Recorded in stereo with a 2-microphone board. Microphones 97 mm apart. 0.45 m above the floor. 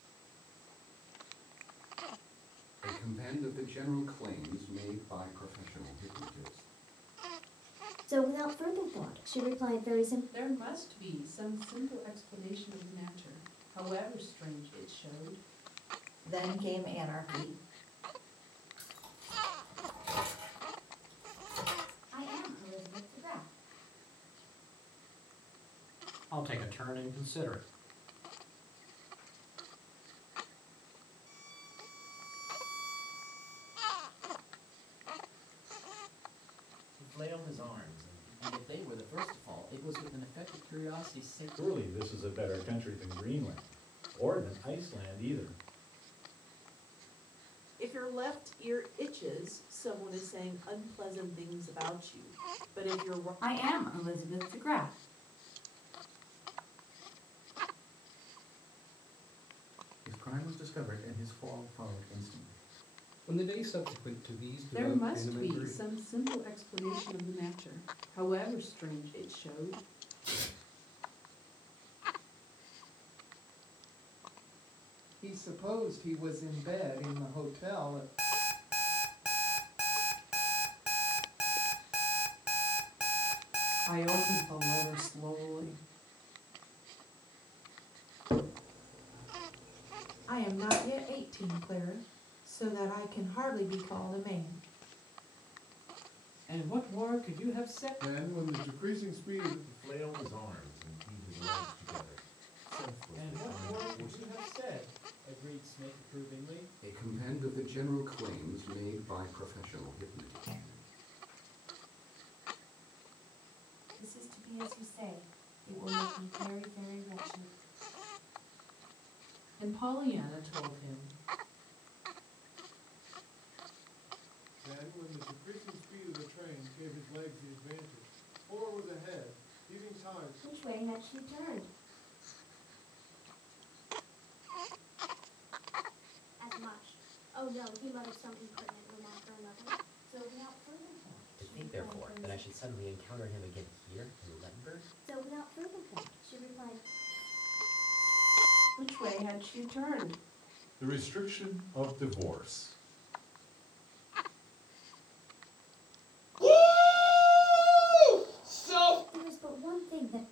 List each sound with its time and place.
2.8 s a man speaking: 15° left (ahead or behind), 1.5 m; by 6.7 s 75° right (ahead or behind), 3.5 m
8.1 s a woman speaking: 45° right (ahead or behind), 1.4 m
10.3 s a woman speaking: 60° right (ahead or behind), 1.8 m
16.2 s a woman speaking: 40° right (ahead or behind), 1.7 m
18.8 s keys jangling: 75° right (ahead or behind), 2.0 m
22.1 s a woman speaking: 70° right (ahead or behind), 2.5 m
26.3 s a man speaking: 15° left (ahead or behind), 1.0 m
31.3 s a violin: 65° right (ahead or behind), 4 m
37.0 s a man speaking: 50° right (ahead or behind), 1.8 m
38.4 s a man speaking: 60° right (ahead or behind), 3 m
41.6 s a man speaking: 15° right (ahead or behind), 1.3 m
47.8 s a woman speaking: 25° right (ahead or behind), 1.2 m
53.4 s a woman speaking: 20° left (ahead or behind), 1.0 m
60.0 s a man speaking: 40° right (ahead or behind), 1.8 m
63.3 s a man speaking: 40° left (ahead or behind), 1.6 m
64.7 s a woman speaking: 35° left (ahead or behind), 0.9 m
70.2 s tearing paper: 70° right (ahead or behind), 3 m
75.2 s a woman speaking: 55° right (ahead or behind), 1.5 m
78.2 s an alarm clock: 10° right (ahead or behind), 0.8 m
83.8 s a woman speaking: 65° right (ahead or behind), 1.9 m
88.3 s a crack: 60° right (ahead or behind), 0.8 m
90.3 s a woman speaking: 40° left (ahead or behind), 1.3 m
96.5 s a man speaking: 30° left (ahead or behind), 1.7 m
98.0 s a man speaking: 60° right (ahead or behind), 3.5 m
99.7 s a man speaking: 30° left (ahead or behind), 1.4 m
103.2 s a man speaking: 40° right (ahead or behind), 1.5 m
106.8 s a man speaking: 55° right (ahead or behind), 3 m
110.5 s a clunk: 55° right (ahead or behind), 2 m
114.0 s a woman speaking: 65° right (ahead or behind), 3.5 m
119.6 s a woman speaking: 75° right (ahead or behind), 3 m
124.6 s a man speaking: 70° right (ahead or behind), 2.5 m
130.4 s a woman speaking: 70° right (ahead or behind), 3 m
136.4 s a woman speaking: 60° right (ahead or behind), 2.5 m
140.1 s a woman speaking: 65° right (ahead or behind), 3.5 m
141.4 s a man speaking: 15° left (ahead or behind), 1.6 m
145.1 s a woman speaking: 15° left (ahead or behind), 0.9 m
146.8 s a violin: 70° right (ahead or behind), 3.5 m
148.8 s a woman speaking: 65° right (ahead or behind), 2.5 m
150.8 s a man speaking: 35° right (ahead or behind), 1.7 m
156.4 s a shout: 45° left (ahead or behind), 1.4 m
159.1 s a woman speaking: 60° right (ahead or behind), 2.0 m